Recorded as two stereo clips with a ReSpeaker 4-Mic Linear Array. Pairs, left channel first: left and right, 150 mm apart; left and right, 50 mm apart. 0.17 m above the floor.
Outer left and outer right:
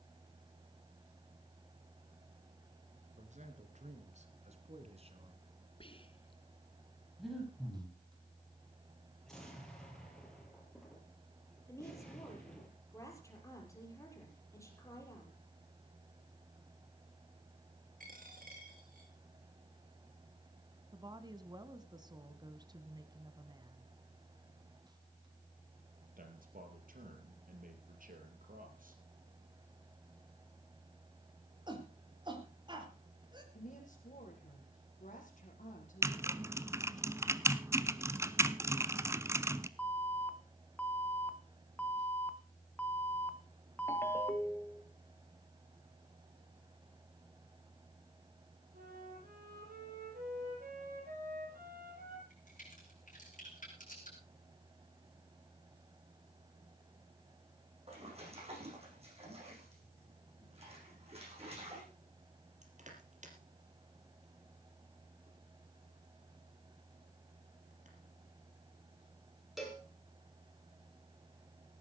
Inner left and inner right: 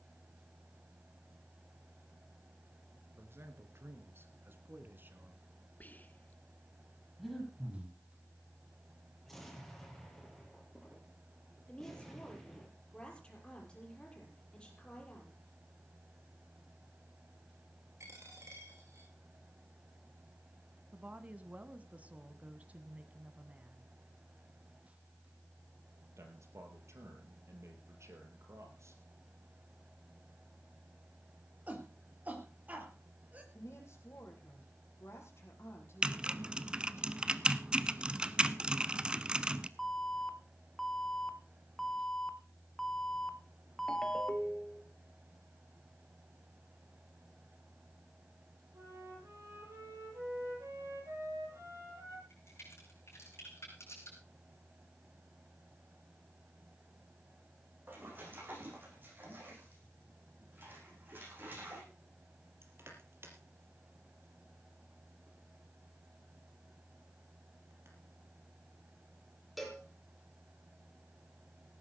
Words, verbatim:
For example, dreams, as poetic genre. The man swore he grasped her arm till he hurt her, and she cried out. The body as well as the soul goes to the making of a man. Diamond's father turned and made for Charing Cross. The man swore at her, grasped her arm till he hurt her.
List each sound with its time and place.
3.2 s a man speaking: 50° right (ahead or behind), 3 m; by 5.4 s 35° right (ahead or behind), 2 m
5.8 s whispering: 35° left (ahead or behind), 1.6 m
7.2 s breathing: centre (ahead or behind), 7 m
9.3 s an explosion: 5° left (ahead or behind), 5.5 m
11.7 s a woman speaking: 20° left (ahead or behind), 6 m
18.0 s a dropped coin: 70° right (ahead or behind), 4.5 m
20.9 s a woman speaking: 25° right (ahead or behind), 1.2 m
26.2 s a man speaking: 70° right (ahead or behind), 4.5 m
31.7 s a shout: 30° right (ahead or behind), 4.5 m
33.5 s a woman speaking: 60° left (ahead or behind), 6 m
36.0 s typing on a keyboard: 20° right (ahead or behind), 0.7 m
39.8 s an alarm: 10° left (ahead or behind), 1.5 m
43.9 s a ringtone: 15° left (ahead or behind), 1.2 m
48.7 s a flute: 75° right (ahead or behind), 5.5 m
52.3 s a crack: 60° left (ahead or behind), 6.5 m
57.9 s a splash: 45° right (ahead or behind), 10 m
62.6 s crushing: 55° right (ahead or behind), 4.5 m
69.6 s a cowbell: centre (ahead or behind), 5.5 m